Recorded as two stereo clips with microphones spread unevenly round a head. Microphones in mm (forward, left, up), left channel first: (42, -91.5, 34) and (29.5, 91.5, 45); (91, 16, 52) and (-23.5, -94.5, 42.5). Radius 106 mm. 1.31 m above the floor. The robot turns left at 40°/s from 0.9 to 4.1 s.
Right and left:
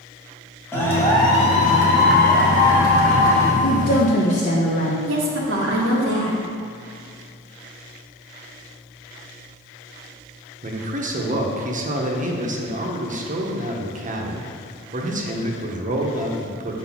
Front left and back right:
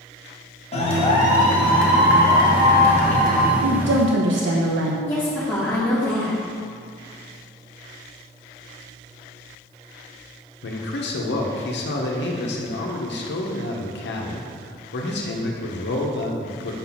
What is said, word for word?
don't understand the Latin. Yes, Papa, I know that. When Chris awoke, he saw that Amos had already stolen out of the cabin, where his hammock was rolled up and put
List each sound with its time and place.
0.7 s a clap: 5° right, 2.0 m; by 3.5 s 110° right, 2.0 m
3.6 s a woman speaking: 125° right, 0.8 m; by 5.0 s 145° right, 0.8 m
5.1 s a woman speaking: 125° left, 1.8 m
10.6 s a man speaking: 45° left, 1.2 m